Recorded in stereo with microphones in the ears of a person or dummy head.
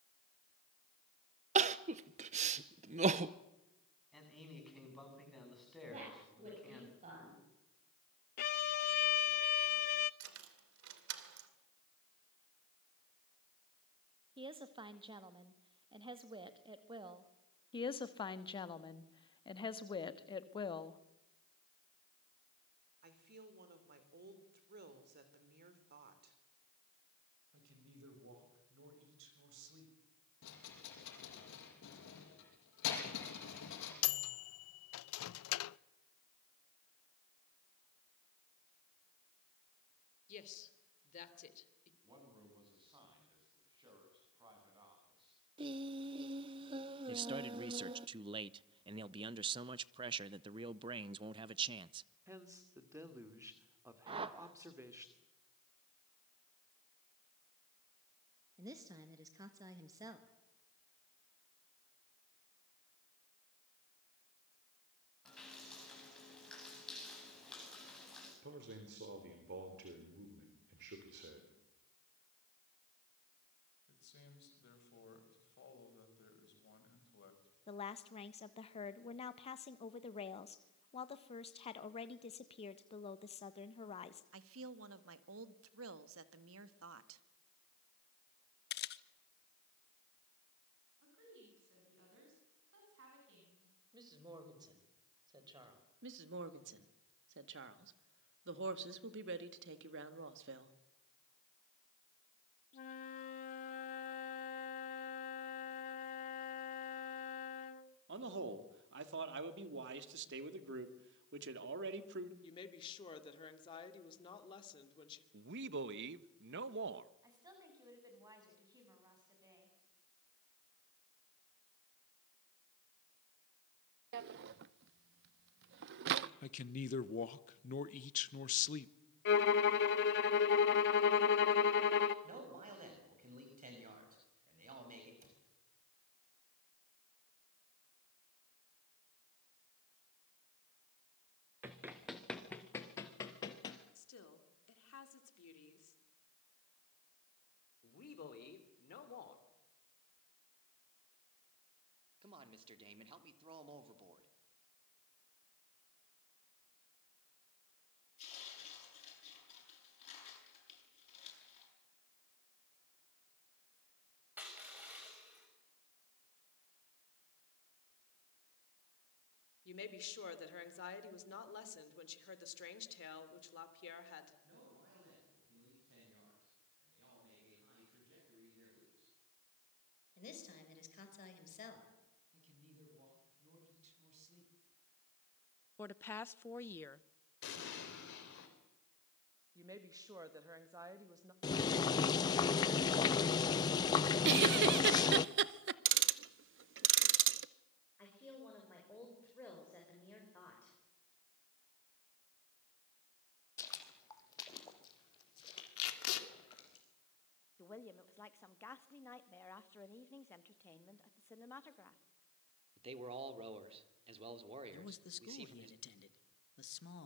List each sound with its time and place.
1.6 s crying: 35° right (ahead or behind), 0.8 m
4.1 s a man speaking: centre (ahead or behind), 9 m
5.9 s a woman speaking: 40° right (ahead or behind), 8 m
8.4 s a violin: 45° left (ahead or behind), 0.6 m
10.2 s keys jangling: 75° right (ahead or behind), 2.5 m
14.4 s a woman speaking: 30° right (ahead or behind), 1.8 m
17.7 s a woman speaking: 25° left (ahead or behind), 1.4 m
23.0 s a woman speaking: 50° right (ahead or behind), 3.5 m
27.5 s a man speaking: 75° right (ahead or behind), 6 m
30.4 s a rattle: 60° left (ahead or behind), 5.5 m
34.0 s a microwave: 85° left, 0.5 m
40.3 s a woman speaking: 45° left (ahead or behind), 3 m
42.0 s a man speaking: 25° right (ahead or behind), 9.5 m
45.6 s singing: 30° right (ahead or behind), 0.6 m
47.1 s a man speaking: 25° right (ahead or behind), 0.6 m
52.3 s a man speaking: 15° right (ahead or behind), 2.5 m
54.1 s a whoosh: 30° right (ahead or behind), 1.2 m
58.6 s a woman speaking: 20° right (ahead or behind), 1.7 m
65.2 s dripping: centre (ahead or behind), 9.5 m
68.4 s a man speaking: 60° right (ahead or behind), 3.5 m
73.9 s a man speaking: 55° left (ahead or behind), 6 m
77.7 s a woman speaking: 25° left (ahead or behind), 1.4 m
84.3 s a woman speaking: 75° right (ahead or behind), 1.7 m
88.7 s a camera shutter: 45° left (ahead or behind), 1.0 m
91.0 s a woman speaking: 70° right (ahead or behind), 8.5 m
93.9 s a woman speaking: 25° right (ahead or behind), 5.5 m
96.0 s a woman speaking: 65° right (ahead or behind), 2 m
102.7 s a flute: 30° left (ahead or behind), 0.8 m
108.1 s a man speaking: 60° right (ahead or behind), 2.5 m
112.4 s a woman speaking: 25° left (ahead or behind), 2.5 m
115.3 s a man speaking: 60° right (ahead or behind), 1.1 m
117.2 s a woman speaking: 25° right (ahead or behind), 7 m
124.1 s a drawer: 60° right (ahead or behind), 0.7 m
126.4 s a man speaking: 40° left (ahead or behind), 1.0 m
129.2 s a violin: 55° left (ahead or behind), 1.6 m
132.2 s a man speaking: 40° right (ahead or behind), 6 m
135.2 s a cupboard door: 40° right (ahead or behind), 4.5 m
141.6 s running footsteps: 10° right (ahead or behind), 1.1 m; by 143.8 s 20° left (ahead or behind), 1.9 m
143.9 s a woman speaking: 70° left (ahead or behind), 3.5 m
147.8 s a man speaking: 45° left (ahead or behind), 3 m
152.2 s a man speaking: 30° right (ahead or behind), 2.5 m
158.2 s tearing paper: 35° left (ahead or behind), 9 m
164.4 s crushing: 10° right (ahead or behind), 7 m
169.7 s a woman speaking: 65° left (ahead or behind), 3.5 m
174.4 s a man speaking: 65° right (ahead or behind), 8.5 m
180.2 s a woman speaking: 45° left (ahead or behind), 5.5 m
182.3 s a man speaking: 35° right (ahead or behind), 8 m
185.8 s a woman speaking: 15° left (ahead or behind), 0.6 m
187.4 s an explosion: 65° left (ahead or behind), 4.5 m
189.6 s a woman speaking: 15° right (ahead or behind), 2 m
191.4 s boiling: 20° left (ahead or behind), 0.7 m
194.2 s a giggle: 60° right (ahead or behind), 0.9 m
195.8 s ticking: 60° right (ahead or behind), 0.7 m
198.0 s a woman speaking: 10° left (ahead or behind), 5.5 m
203.6 s footsteps: 20° left (ahead or behind), 3 m; by 206.8 s 30° left (ahead or behind), 5 m
205.8 s tape being pulled: 80° left, 3 m
207.6 s a woman speaking: 10° left (ahead or behind), 1.7 m
212.8 s a man speaking: 35° right (ahead or behind), 2.5 m
214.7 s a man speaking: 60° left (ahead or behind), 1.6 m